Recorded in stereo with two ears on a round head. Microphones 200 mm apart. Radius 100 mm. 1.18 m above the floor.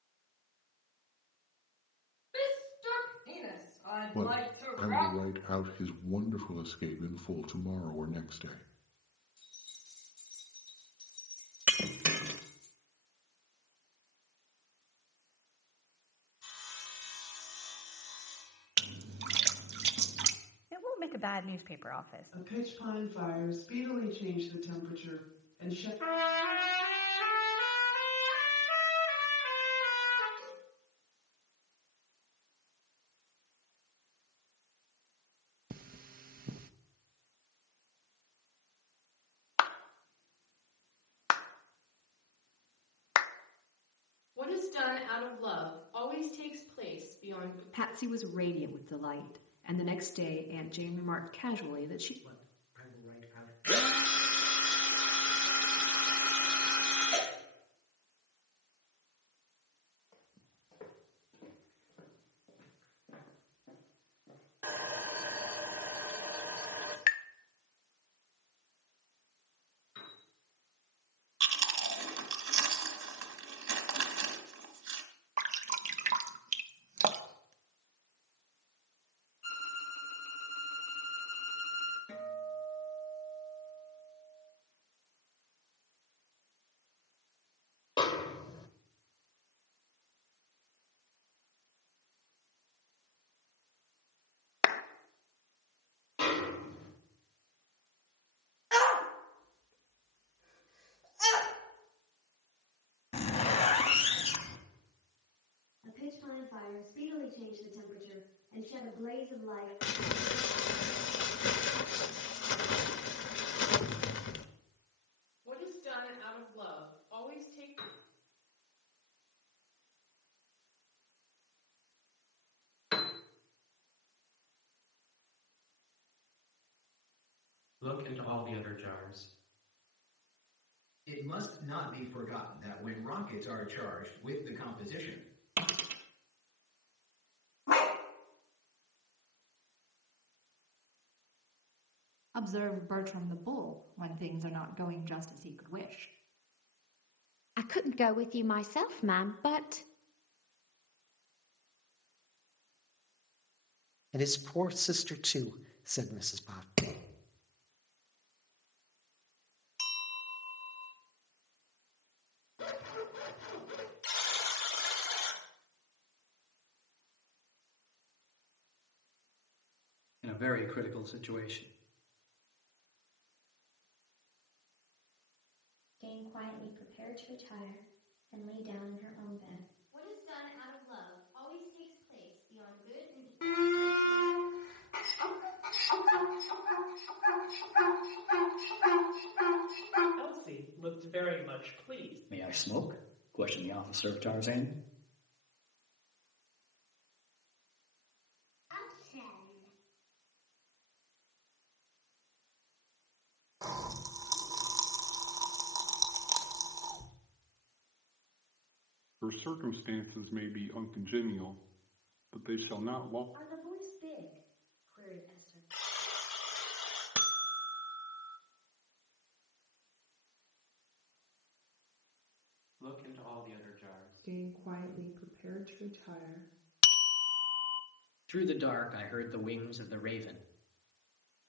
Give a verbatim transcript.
Penis, I'd well, like to I rock. will write out his wonderful escape in full tomorrow or next day. It won't make a bad newspaper office. A pitch pine fire speedily changed the temperature and shut. What is done out of love always takes place beyond. Patsy was radiant with delight, and the next day Aunt Jane remarked casually that she. What? I will write out. Pitch pine fire speedily changed the temperature and shed a blaze of light. What is done out of love always takes. Look into all the other jars. It must not be forgotten that when rockets are charged with the composition, observed Bertram the bull when things are not going just as he could wish. I couldn't go with you myself, ma'am, but... And his poor sister, too, said Missus Pott. In a very critical situation. Jane quietly prepared to retire and lay down in her own bed. What is done out of love always takes place beyond good and Elsie looked very much pleased. May I smoke? Questioned the officer of Tarzan. Her circumstances may be uncongenial, but they shall not walk. Are the boys big? Queried Esther. Look into all the other jars. Jane quietly prepared to retire. Through the dark I heard the wings of the raven.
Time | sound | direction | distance
2.3 | a shout | 25° left (ahead or behind) | 4.5 m
4.1 | a man speaking | 25° left (ahead or behind) | 1.0 m
9.4 | keys jangling | 20° left (ahead or behind) | 6.5 m
11.7 | breaking glass | 10° right (ahead or behind) | 1.2 m
16.4 | sawing | 60° left (ahead or behind) | 4 m
18.8 | a splash | 50° right (ahead or behind) | 0.8 m
20.7 | a woman speaking | 10° left (ahead or behind) | 0.7 m
22.3 | a woman speaking | 60° left (ahead or behind) | 6 m
26.0 | a trumpet | 15° left (ahead or behind) | 4 m
30.4 | a cowbell | 25° right (ahead or behind) | 4.5 m
35.7 | cutlery clinking | 40° right (ahead or behind) | 0.7 m
39.6 | a clap | 80° left | 0.7 m
44.4 | a woman speaking | 55° left (ahead or behind) | 4.5 m
47.7 | a woman speaking | 55° left (ahead or behind) | 1.3 m
52.2 | a man speaking | 60° left (ahead or behind) | 5 m
53.6 | a drill | 5° left (ahead or behind) | 5.5 m
60.1 | footsteps | 15° left (ahead or behind) | 3 m
64.6 | sawing | 10° right (ahead or behind) | 1.8 m
67.1 | tapping | 40° left (ahead or behind) | 0.8 m
70.0 | a piano | 65° left (ahead or behind) | 6 m
71.4 | chewing | 60° right (ahead or behind) | 1.5 m
75.4 | dripping | 35° right (ahead or behind) | 0.8 m
79.4 | a violin | 40° left (ahead or behind) | 2 m
82.1 | a guitar | 5° left (ahead or behind) | 5 m
88.0 | a snare drum | 20° left (ahead or behind) | 1.0 m
94.6 | a clap | 45° left (ahead or behind) | 0.7 m
96.2 | a snare drum | 50° left (ahead or behind) | 4.5 m
98.7 | a shout | centre (ahead or behind) | 3.5 m
103.1 | a zipper | 30° left (ahead or behind) | 1.2 m
105.8 | a woman speaking | 75° left (ahead or behind) | 7 m
109.8 | crumpling | 55° left (ahead or behind) | 0.8 m
115.5 | a woman speaking | 35° left (ahead or behind) | 6.5 m
117.8 | a piano | 50° left (ahead or behind) | 6 m
122.9 | a piano | 5° left (ahead or behind) | 2.0 m
127.8 | a man speaking | 55° left (ahead or behind) | 7 m
131.1 | a man speaking | 55° left (ahead or behind) | 8.5 m
135.6 | a dropped coin | 40° right (ahead or behind) | 1.5 m
137.7 | a dog barking | 55° left (ahead or behind) | 3.5 m
142.3 | a woman speaking | 80° right | 1.4 m
147.6 | a woman speaking | 35° left (ahead or behind) | 0.7 m
154.1 | a man speaking | centre (ahead or behind) | 0.8 m
156.8 | hammering | 40° right (ahead or behind) | 1.4 m
159.8 | a bell | 30° left (ahead or behind) | 0.9 m
162.6 | scissors | 60° left (ahead or behind) | 2.0 m
164.0 | a buzzer | 45° left (ahead or behind) | 3 m
170.2 | a man speaking | 55° left (ahead or behind) | 1.9 m
176.0 | a woman speaking | 25° left (ahead or behind) | 6.5 m
179.9 | a woman speaking | 70° left (ahead or behind) | 4.5 m
183.4 | a shout | 45° left (ahead or behind) | 4 m
190.2 | a woman speaking | 5° right (ahead or behind) | 6.5 m
192.3 | a man speaking | 35° left (ahead or behind) | 2 m
198.7 | a child speaking | 70° left (ahead or behind) | 4 m
203.6 | a pop | 15° right (ahead or behind) | 1.4 m
209.2 | a man speaking | 5° right (ahead or behind) | 1.5 m
213.3 | a woman speaking | 25° right (ahead or behind) | 5 m
215.7 | a buzzer | 65° left (ahead or behind) | 5.5 m
217.2 | a buzzer | 5° right (ahead or behind) | 0.9 m
222.8 | a man speaking | 10° left (ahead or behind) | 6.5 m
224.2 | a woman speaking | 45° right (ahead or behind) | 1.7 m
226.8 | a bell | 45° left (ahead or behind) | 0.7 m
228.3 | a man speaking | 50° left (ahead or behind) | 2 m